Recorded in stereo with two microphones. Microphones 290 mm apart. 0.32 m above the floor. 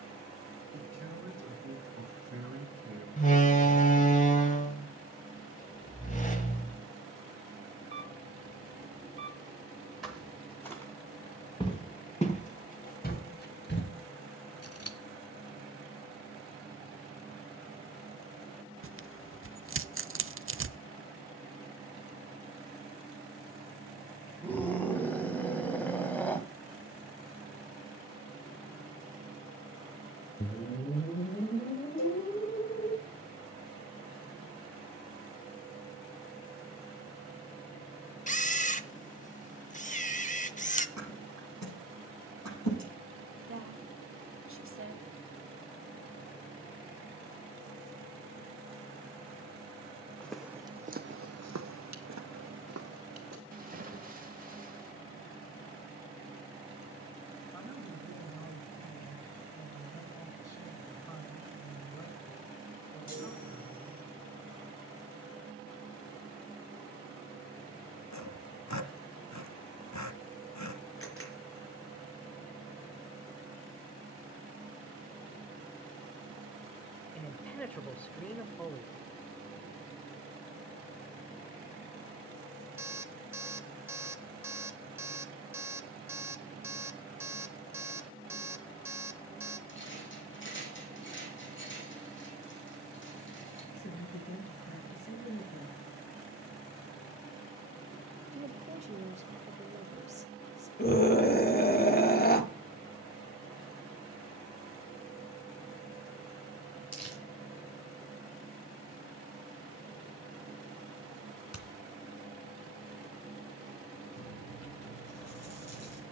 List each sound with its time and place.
0.7 s a man speaking: 45° right (ahead or behind), 1.9 m
3.2 s a door slam: 25° left (ahead or behind), 1.3 m
7.9 s a camera shutter: 25° right (ahead or behind), 1.5 m
10.0 s footsteps: centre (ahead or behind), 3 m; by 13.9 s 45° left (ahead or behind), 3 m
14.6 s scissors: 60° left (ahead or behind), 1.0 m
18.8 s tearing paper: 50° right (ahead or behind), 0.5 m
24.4 s a scream: 5° left (ahead or behind), 1.6 m
30.4 s a whoosh: 30° left (ahead or behind), 0.7 m
32.0 s a cowbell: 75° left (ahead or behind), 5.5 m
38.3 s a camera shutter: 25° left (ahead or behind), 0.7 m
41.0 s a thud: 75° left (ahead or behind), 7.5 m
43.5 s a woman speaking: 50° right (ahead or behind), 1.4 m
50.2 s footsteps: 5° left (ahead or behind), 1.2 m; by 53.4 s 55° right (ahead or behind), 2.5 m
53.5 s a splash: 30° right (ahead or behind), 1.7 m
57.5 s a man speaking: 15° left (ahead or behind), 3 m
63.1 s a chime: 35° left (ahead or behind), 4.5 m
68.1 s sawing: 75° left (ahead or behind), 0.8 m
71.0 s a camera shutter: 50° left (ahead or behind), 3 m
77.2 s a man speaking: 5° left (ahead or behind), 0.9 m
82.8 s an alarm clock: 10° right (ahead or behind), 1.0 m
89.7 s a rattle: 45° left (ahead or behind), 3.5 m
93.7 s a woman speaking: 55° left (ahead or behind), 5 m
98.3 s a woman speaking: 25° right (ahead or behind), 1.0 m
100.8 s a scream: 35° left (ahead or behind), 1.5 m
106.9 s crumpling: 70° left (ahead or behind), 3 m
111.5 s hammering: 75° left (ahead or behind), 2 m
114.2 s chewing: 60° left (ahead or behind), 6 m